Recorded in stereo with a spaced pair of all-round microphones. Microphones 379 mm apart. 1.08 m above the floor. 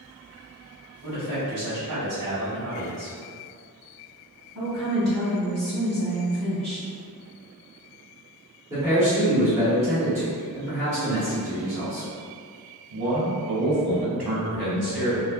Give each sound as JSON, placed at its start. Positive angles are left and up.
{"t": 1.0, "sound": "a man speaking", "side_deg": -60, "distance_m": 1.3}
{"t": 4.5, "sound": "a woman speaking", "side_deg": -55, "distance_m": 1.9}
{"t": 8.7, "sound": "a man speaking", "side_deg": -10, "distance_m": 1.3}
{"t": 12.9, "sound": "a man speaking", "side_deg": -75, "distance_m": 1.0}